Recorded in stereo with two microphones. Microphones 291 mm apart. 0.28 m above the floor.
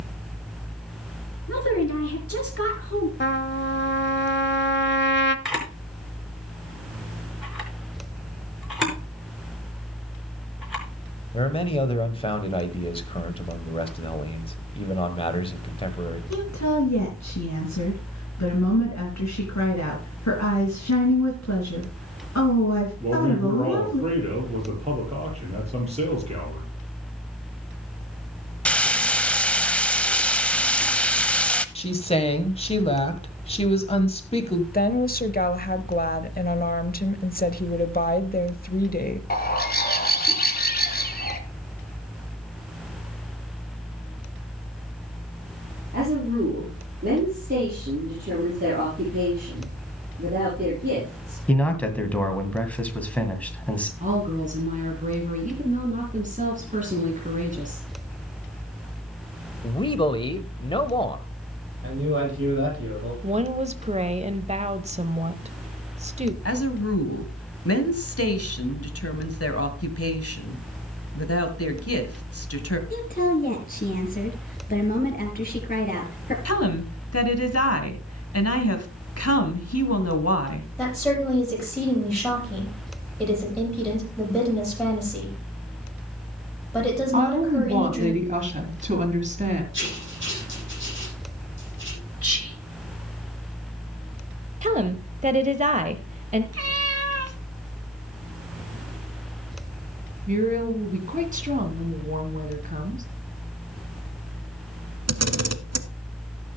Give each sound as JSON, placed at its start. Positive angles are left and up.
{"t": 1.5, "sound": "a woman speaking", "side_deg": 50, "distance_m": 5.0}
{"t": 3.2, "sound": "a trumpet", "side_deg": 40, "distance_m": 0.9}
{"t": 5.5, "sound": "a camera shutter", "side_deg": 0, "distance_m": 5.0}
{"t": 11.3, "sound": "a man speaking", "side_deg": 20, "distance_m": 1.4}
{"t": 16.3, "sound": "a woman speaking", "side_deg": 65, "distance_m": 3.5}
{"t": 23.0, "sound": "a man speaking", "side_deg": -20, "distance_m": 6.5}
{"t": 28.6, "sound": "frying", "side_deg": 5, "distance_m": 0.7}
{"t": 31.8, "sound": "a woman speaking", "side_deg": 20, "distance_m": 1.7}
{"t": 34.7, "sound": "a woman speaking", "side_deg": 30, "distance_m": 1.0}
{"t": 39.3, "sound": "a bird", "side_deg": 30, "distance_m": 1.4}
{"t": 45.9, "sound": "a woman speaking", "side_deg": -35, "distance_m": 7.5}
{"t": 51.5, "sound": "a man speaking", "side_deg": 5, "distance_m": 2.0}
{"t": 54.0, "sound": "a woman speaking", "side_deg": -25, "distance_m": 3.0}
{"t": 59.6, "sound": "a man speaking", "side_deg": 15, "distance_m": 1.0}
{"t": 61.8, "sound": "a man speaking", "side_deg": -40, "distance_m": 7.5}
{"t": 63.2, "sound": "a woman speaking", "side_deg": -25, "distance_m": 1.0}
{"t": 66.5, "sound": "a woman speaking", "side_deg": 50, "distance_m": 1.9}
{"t": 72.9, "sound": "a woman speaking", "side_deg": 30, "distance_m": 4.5}
{"t": 76.5, "sound": "a woman speaking", "side_deg": 55, "distance_m": 2.0}
{"t": 80.8, "sound": "a woman speaking", "side_deg": 0, "distance_m": 7.0}
{"t": 87.1, "sound": "a woman speaking", "side_deg": -25, "distance_m": 3.0}
{"t": 89.7, "sound": "writing", "side_deg": -40, "distance_m": 9.0}
{"t": 92.2, "sound": "whispering", "side_deg": -50, "distance_m": 2.5}
{"t": 94.6, "sound": "a woman speaking", "side_deg": -25, "distance_m": 0.9}
{"t": 96.5, "sound": "a cat meowing", "side_deg": -55, "distance_m": 1.1}
{"t": 100.3, "sound": "a woman speaking", "side_deg": -25, "distance_m": 2.0}
{"t": 105.1, "sound": "a camera shutter", "side_deg": -60, "distance_m": 0.7}